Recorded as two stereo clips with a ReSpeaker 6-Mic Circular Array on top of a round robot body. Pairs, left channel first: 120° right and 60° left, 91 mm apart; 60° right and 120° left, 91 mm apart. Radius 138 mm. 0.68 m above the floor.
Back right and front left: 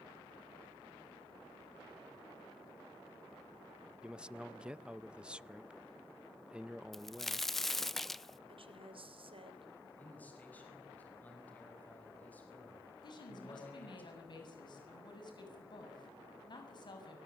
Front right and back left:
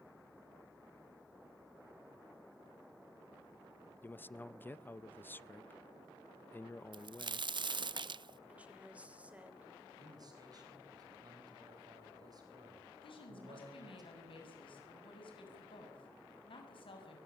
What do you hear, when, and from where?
4.0 s a man speaking: 10° right, 0.8 m
6.9 s a crack: 150° left, 0.6 m
8.5 s a woman speaking: 45° left, 3.5 m
10.0 s a man speaking: 165° left, 5 m
13.0 s a woman speaking: 85° right, 7 m